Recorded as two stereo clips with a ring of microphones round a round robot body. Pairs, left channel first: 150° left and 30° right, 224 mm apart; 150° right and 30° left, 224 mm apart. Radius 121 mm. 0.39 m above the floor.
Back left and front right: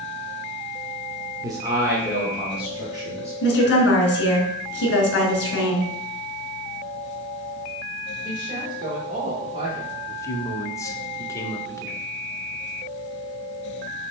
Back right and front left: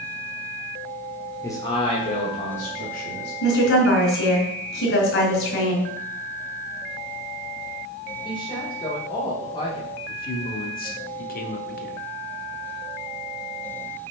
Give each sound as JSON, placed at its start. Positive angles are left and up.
{"t": 1.4, "sound": "a man speaking", "azimuth_deg": -85, "distance_m": 1.2}
{"t": 3.4, "sound": "a woman speaking", "azimuth_deg": -175, "distance_m": 2.5}
{"t": 8.2, "sound": "a woman speaking", "azimuth_deg": -90, "distance_m": 1.8}
{"t": 10.1, "sound": "a man speaking", "azimuth_deg": -140, "distance_m": 1.1}